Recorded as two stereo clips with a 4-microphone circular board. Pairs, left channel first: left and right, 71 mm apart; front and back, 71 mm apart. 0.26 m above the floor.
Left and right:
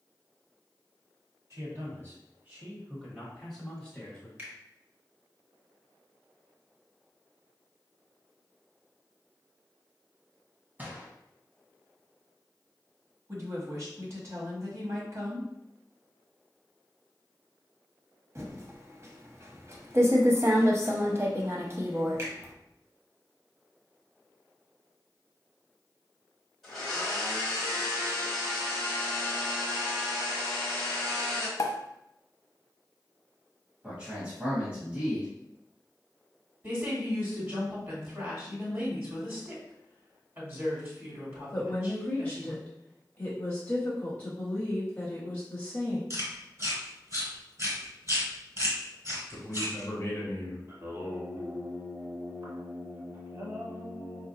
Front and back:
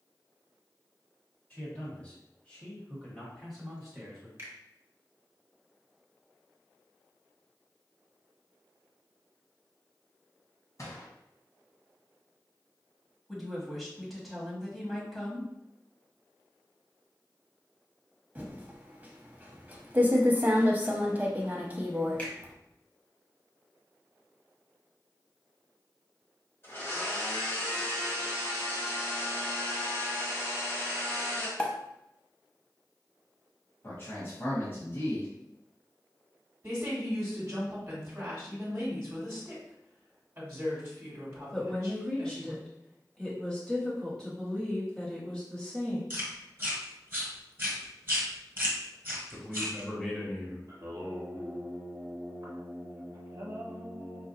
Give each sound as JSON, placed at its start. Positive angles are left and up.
{"t": 1.5, "sound": "a man speaking", "azimuth_deg": -55, "distance_m": 1.9}
{"t": 4.4, "sound": "a finger snap", "azimuth_deg": -140, "distance_m": 1.2}
{"t": 10.8, "sound": "a gunshot", "azimuth_deg": -30, "distance_m": 1.2}
{"t": 13.3, "sound": "a woman speaking", "azimuth_deg": -85, "distance_m": 1.3}
{"t": 18.4, "sound": "typing on a keyboard", "azimuth_deg": -120, "distance_m": 0.6}
{"t": 22.2, "sound": "a finger snap", "azimuth_deg": -60, "distance_m": 1.0}
{"t": 26.6, "sound": "a blender", "azimuth_deg": 5, "distance_m": 1.7}
{"t": 31.6, "sound": "a pop", "azimuth_deg": 75, "distance_m": 0.5}
{"t": 33.8, "sound": "a man speaking", "azimuth_deg": -30, "distance_m": 1.4}
{"t": 36.6, "sound": "a woman speaking", "azimuth_deg": -130, "distance_m": 1.7}
{"t": 41.5, "sound": "a woman speaking", "azimuth_deg": 70, "distance_m": 0.9}
{"t": 46.1, "sound": "chewing", "azimuth_deg": -125, "distance_m": 1.6}
{"t": 49.3, "sound": "a man speaking", "azimuth_deg": 85, "distance_m": 1.2}
{"t": 50.7, "sound": "singing", "azimuth_deg": -140, "distance_m": 1.2}